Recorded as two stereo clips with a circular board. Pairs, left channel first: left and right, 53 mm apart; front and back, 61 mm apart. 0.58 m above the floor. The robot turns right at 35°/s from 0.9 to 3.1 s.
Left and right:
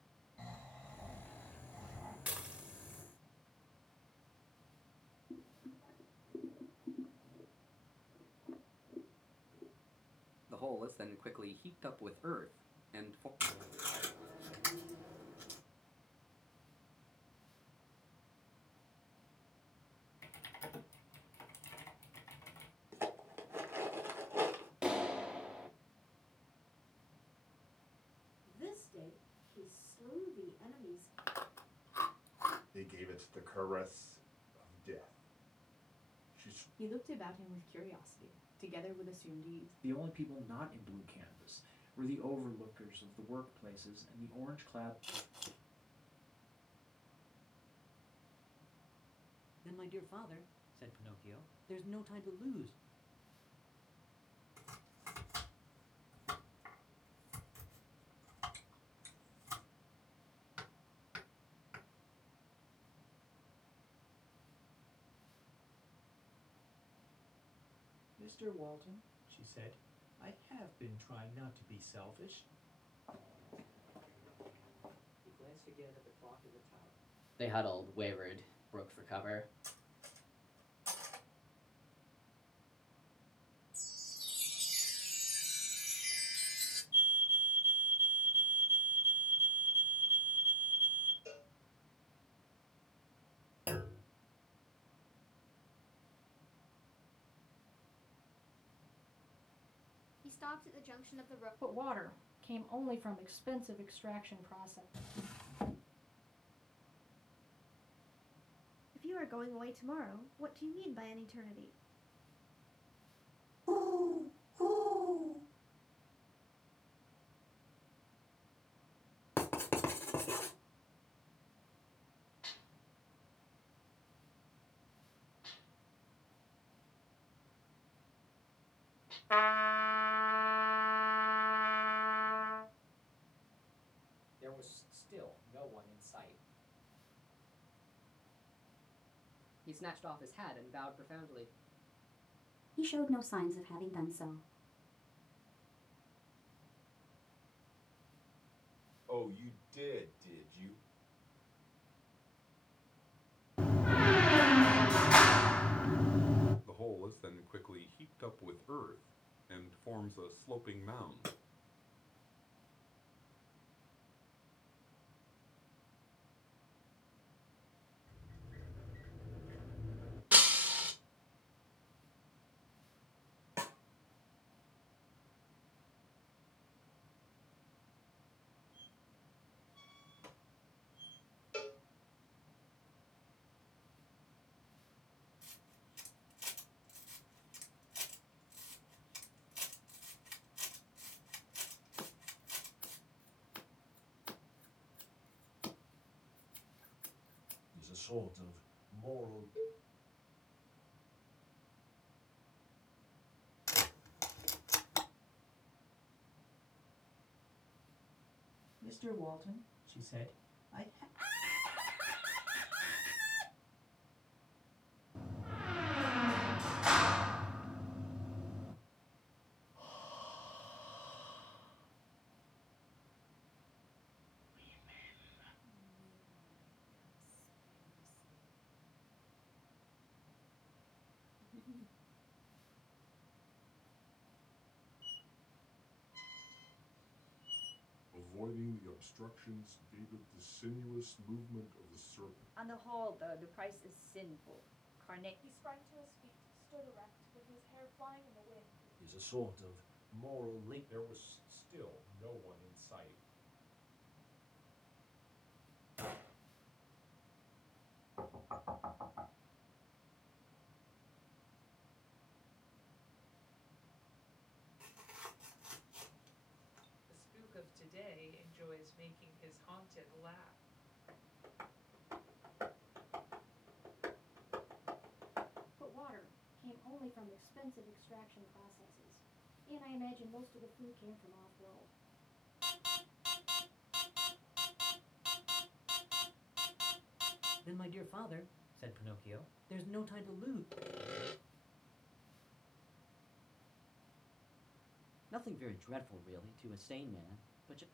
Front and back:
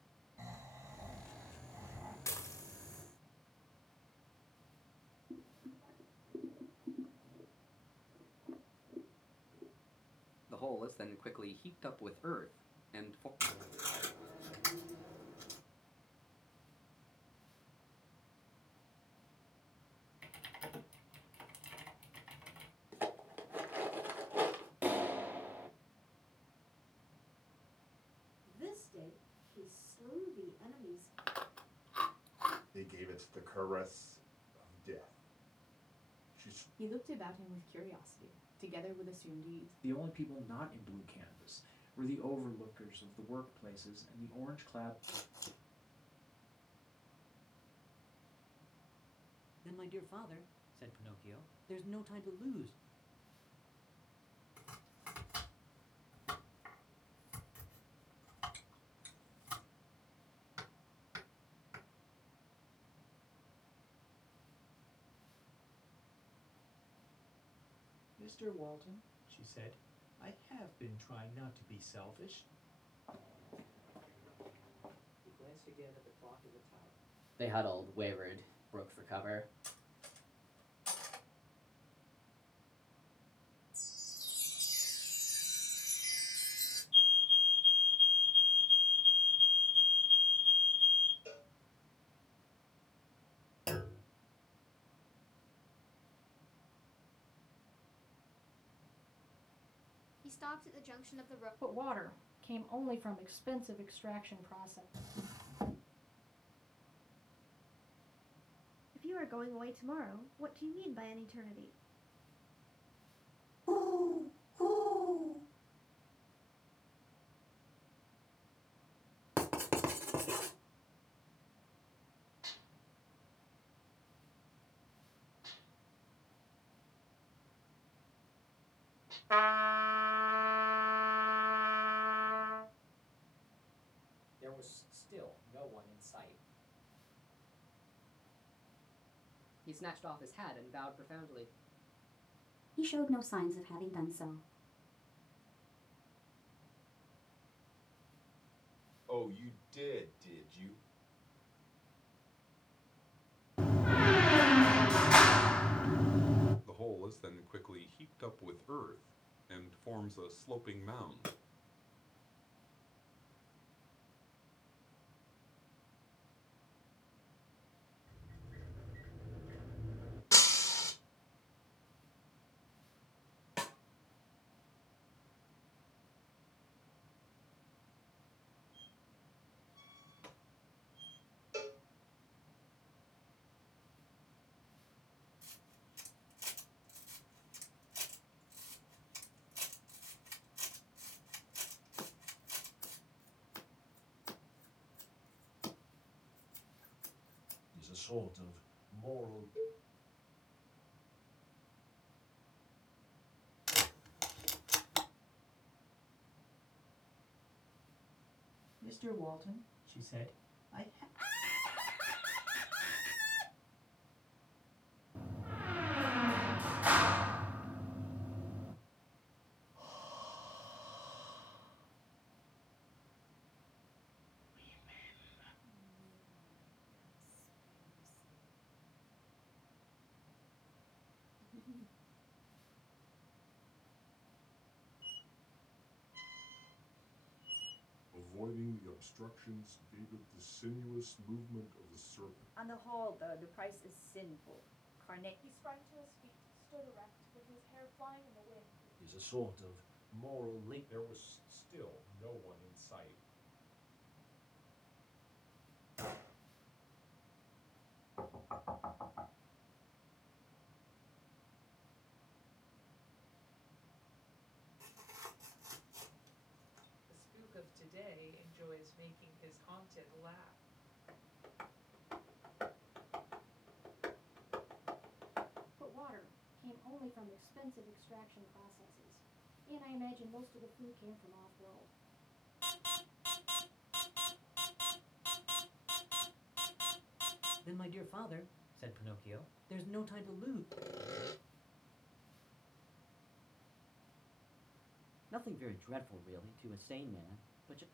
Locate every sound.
0.4 s snoring: 155° left, 3 m; by 2.2 s 160° right, 3 m
2.3 s dishes clattering: 30° right, 0.9 m; by 3.0 s 5° right, 0.9 m
5.3 s boiling: 145° left, 0.7 m
10.5 s a man speaking: 60° right, 0.8 m
13.4 s tape being pulled: 140° right, 2.5 m
20.2 s typing on a keyboard: 110° left, 1.0 m
22.9 s dishes clattering: 125° right, 0.8 m
24.8 s a clap: 145° right, 0.7 m
28.4 s a woman speaking: 130° left, 2 m
31.2 s chewing: 70° left, 0.6 m
32.7 s a man speaking: 145° right, 2 m
36.8 s a woman speaking: 155° left, 1.0 m
39.8 s a man speaking: 65° right, 1.0 m
45.0 s scissors: 10° right, 1.4 m
49.6 s a man speaking: 55° left, 0.6 m
54.6 s chopping: 115° right, 3 m
58.5 s chewing: 120° right, 1.6 m
60.6 s hammering: 150° right, 3.5 m
68.2 s a man speaking: 60° right, 1.4 m
73.1 s footsteps: 135° right, 2.5 m; by 75.0 s 105° right, 1.9 m
75.2 s a man speaking: 150° right, 2.5 m
77.4 s a man speaking: 155° left, 1.0 m
79.6 s cutlery clinking: 80° right, 1.7 m
83.7 s a chime: straight ahead, 1.1 m
86.9 s a fire alarm: 100° right, 2.5 m
91.2 s a cowbell: 125° right, 2 m
93.7 s a clunk: 75° right, 0.6 m
100.2 s a woman speaking: 65° left, 0.7 m
101.6 s a woman speaking: 130° right, 1.1 m
104.9 s a drawer: 165° left, 0.6 m
109.0 s a woman speaking: 170° right, 0.6 m
113.7 s a bird: 65° right, 1.1 m
119.4 s writing: 130° left, 1.0 m
122.4 s dishes clattering: 160° left, 1.5 m
129.3 s a trumpet: 140° left, 0.7 m
134.4 s a man speaking: 145° right, 3 m
139.7 s a man speaking: 125° right, 0.7 m
142.8 s a woman speaking: 50° left, 0.6 m
149.1 s a man speaking: 100° right, 2.5 m
153.6 s a door slam: 50° left, 0.6 m
156.7 s a man speaking: 70° left, 0.7 m
161.2 s breaking glass: 110° right, 3 m
168.1 s a sliding door: 135° left, 2 m
170.3 s breaking glass: 30° right, 0.7 m
173.6 s a snare drum: 100° right, 0.6 m
178.7 s a squeak: 165° left, 1.6 m
180.2 s a pop: 115° right, 2.5 m
181.5 s a cowbell: 160° left, 0.8 m
185.4 s a camera shutter: 165° right, 2.5 m
192.0 s scissors: 30° right, 1.3 m
197.7 s a man speaking: 95° right, 2.5 m
199.6 s a cowbell: 140° right, 1.3 m
203.7 s a camera shutter: 90° left, 0.7 m
208.8 s a man speaking: 125° right, 3 m
211.2 s laughter: 55° right, 1.1 m
215.2 s a door slam: 145° right, 0.5 m
219.8 s breathing: 145° left, 1.9 m
224.1 s whispering: 60° right, 1.3 m
225.6 s whispering: 165° left, 1.3 m
231.4 s a giggle: 145° right, 0.7 m
235.0 s a squeak: 125° left, 0.7 m
238.1 s a man speaking: 155° right, 3 m
242.6 s a woman speaking: 25° right, 0.7 m
245.4 s a woman speaking: 125° right, 3 m
249.0 s a man speaking: 125° right, 1.1 m
250.9 s a man speaking: 55° right, 1.5 m
256.0 s a gunshot: 140° right, 0.6 m
258.2 s knocking: 70° right, 1.7 m
264.8 s tearing paper: 160° right, 0.9 m
267.1 s a woman speaking: 175° right, 1.9 m
271.1 s tapping: 90° right, 1.8 m
275.8 s a woman speaking: 140° left, 0.9 m
282.6 s an alarm: 30° right, 1.9 m
287.6 s a man speaking: 50° left, 0.8 m
290.7 s sawing: 20° left, 0.5 m
295.3 s a man speaking: 155° right, 0.7 m